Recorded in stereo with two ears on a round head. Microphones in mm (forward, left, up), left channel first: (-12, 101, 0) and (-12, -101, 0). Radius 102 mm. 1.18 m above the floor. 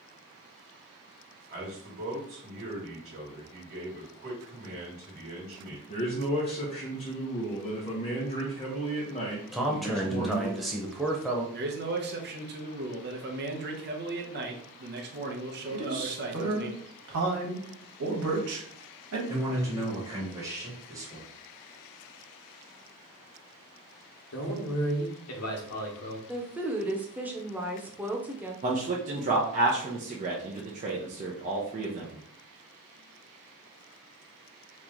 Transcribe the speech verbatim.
As the boats neared each other, he gave a quick command to the engineer. There is no exception to the rule that if a man drink heavily at night... Tom turned in time to see the poor fellow. There is no exception to the rule that if a man drink heavily at night, the next morning will show the other side of me. Pine or birch. I wanted to know what kind of a ship this was. Don't worry, advised Polychrome. The food is fish and rice boiled together. Von Schlichten dropped ash from the cigarette into the tray that served all three of them.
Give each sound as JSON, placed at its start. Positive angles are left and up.
{"t": 1.5, "sound": "a man speaking", "side_deg": -45, "distance_m": 1.7}
{"t": 5.9, "sound": "a man speaking", "side_deg": 25, "distance_m": 1.0}
{"t": 9.5, "sound": "a man speaking", "side_deg": 0, "distance_m": 0.7}
{"t": 11.5, "sound": "a man speaking", "side_deg": -50, "distance_m": 0.9}
{"t": 15.7, "sound": "a man speaking", "side_deg": -75, "distance_m": 1.3}
{"t": 19.3, "sound": "a man speaking", "side_deg": -15, "distance_m": 1.7}
{"t": 24.3, "sound": "a man speaking", "side_deg": 70, "distance_m": 1.1}
{"t": 26.3, "sound": "a woman speaking", "side_deg": -5, "distance_m": 0.6}
{"t": 28.6, "sound": "a man speaking", "side_deg": -35, "distance_m": 0.7}